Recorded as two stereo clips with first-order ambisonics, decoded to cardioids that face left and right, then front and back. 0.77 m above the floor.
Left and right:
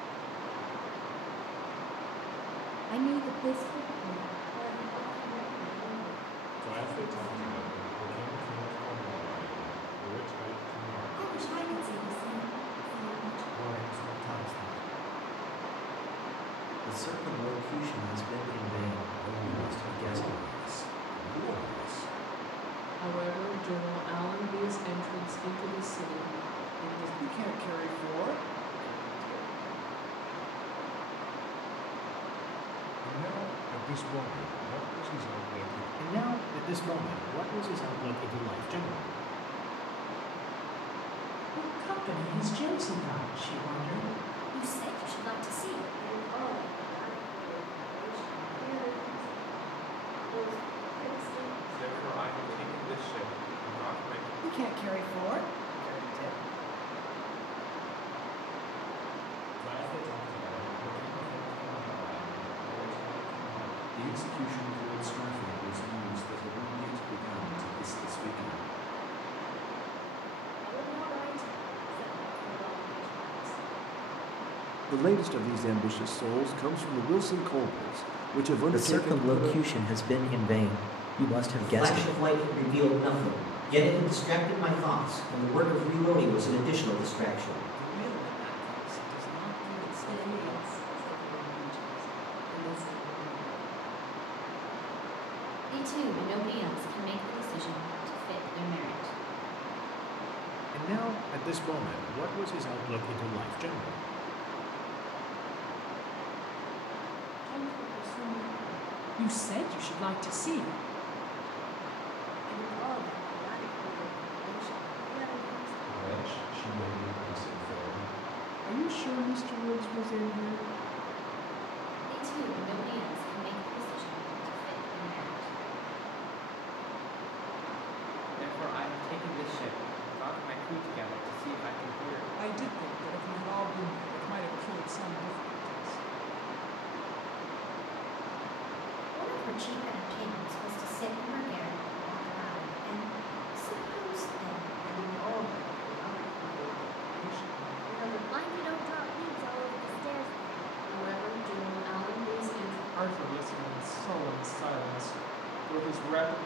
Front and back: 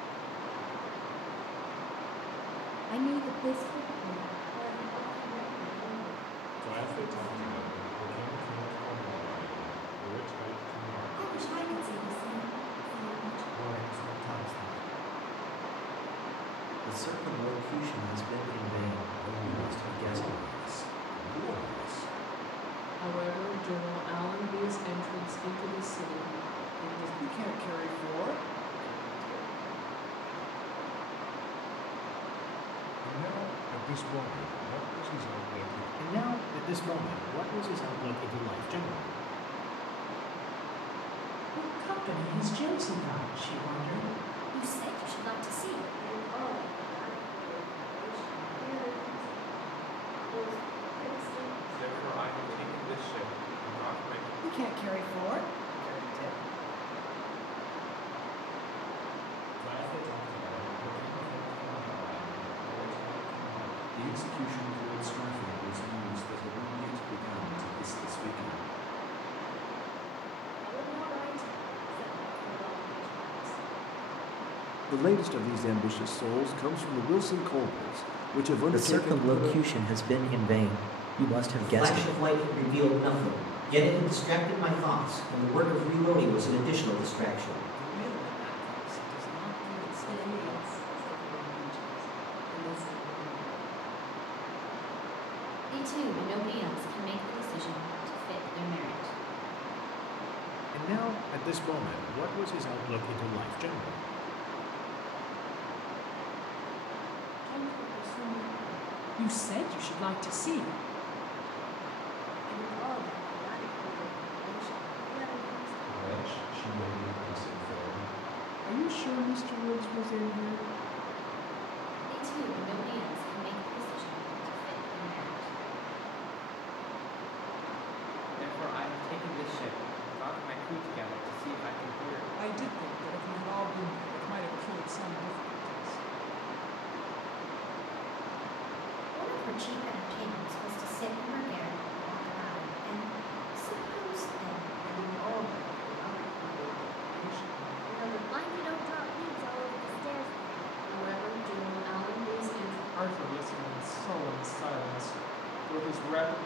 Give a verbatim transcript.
I knew that this quickly, for I had often met my father. So as they talked together, the king came to Cornwall, the rich knight King Mark. I wish I could say the same, thought each party sometimes not. The circumlocution has been in vain, or you must have guessed us. Yours. However, General Allenby's entrance into the city, it was you can't carry four. And now, at this moment, what was his outlook? And now, at this moment, what was his outlook into life generally? What company has Josie got, she wondered. You said you should like to see it. And all of that, therefore, I have taken this ship and brought my... You can't carry four. Carry ten. The execution of Lord Strafford was news that had not yet begun to hiss the speaker. The latest of these ambitious souls comes from the Wilson Colbys, which have undertaken... The circumlocution has been in vain. You must have guessed it. The flash of light had revealed nothing, yet it had distracted my thoughts, and the work of reloading was an additional distraction. They too, and nobody else, can make the decision to fit their merit. And now, at this moment, what was his outlook into life generally? You said you should like to see it. She may be increasing fairly. Are you sure Mister Woods was in here? They too, and nobody else, can make the decision to fit their merit. Therefore, I have taken this ship and got my crew together to see if I can hear it. I did think that if we had all been there, it might have cured some difficulties. One of her chief entertainments was to sit in her garret and walk about, and suppose then, and in all that, mind you don't drop leaves all over the stairs. However, General Allenby's entrance... Arthur listened in sullen silence, with his rapid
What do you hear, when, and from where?
2.9 s a woman speaking: 55° right, 0.5 m; by 7.6 s 160° right, 4 m
6.6 s a man speaking: 170° left, 1.5 m
11.2 s a woman speaking: 175° right, 5 m
13.5 s a man speaking: 135° right, 2 m
16.9 s a man speaking: 165° left, 1.7 m
19.2 s a man speaking: 85° right, 1.2 m
23.0 s a woman speaking: 45° right, 1.0 m
27.2 s a man speaking: 105° right, 0.9 m
33.0 s a man speaking: 10° left, 0.8 m
36.0 s a man speaking: 15° left, 0.8 m
41.5 s a woman speaking: 170° left, 2.5 m
44.5 s a woman speaking: 160° left, 1.6 m
46.0 s a woman speaking: 115° right, 2.5 m
51.8 s a man speaking: 175° right, 2 m
54.4 s a man speaking: 130° right, 1.3 m
59.6 s a man speaking: 165° right, 3.5 m
64.0 s a man speaking: 170° left, 3 m
70.6 s a woman speaking: 145° right, 3 m
74.9 s a man speaking: 40° right, 0.5 m
78.7 s a man speaking: 160° left, 0.6 m
81.6 s a man speaking: 155° left, 5.5 m
87.8 s a man speaking: 70° right, 1.2 m
90.1 s a woman speaking: 95° right, 3 m
95.7 s a woman speaking: 130° right, 1.6 m
100.7 s a man speaking: straight ahead, 0.5 m
107.5 s a woman speaking: 165° left, 2.5 m
109.2 s a woman speaking: 35° left, 0.6 m
112.5 s a woman speaking: 110° right, 1.4 m
115.9 s a man speaking: 150° right, 3 m
118.7 s a woman speaking: 15° left, 0.9 m
122.1 s a woman speaking: 140° right, 2.5 m
128.4 s a man speaking: 100° right, 0.8 m
132.4 s a woman speaking: 135° right, 0.8 m
139.2 s a woman speaking: 135° left, 2.5 m
144.8 s a woman speaking: 170° left, 2 m
148.3 s a woman speaking: 115° right, 0.8 m
150.9 s a woman speaking: 135° left, 2.5 m
152.9 s a woman speaking: 60° right, 0.9 m